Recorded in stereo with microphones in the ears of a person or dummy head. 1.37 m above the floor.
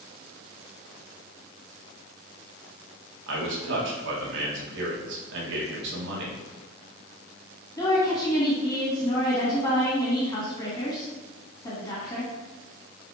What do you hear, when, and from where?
3.3 s a man speaking: 75° right (ahead or behind), 1.4 m
7.8 s a woman speaking: 15° left (ahead or behind), 1.8 m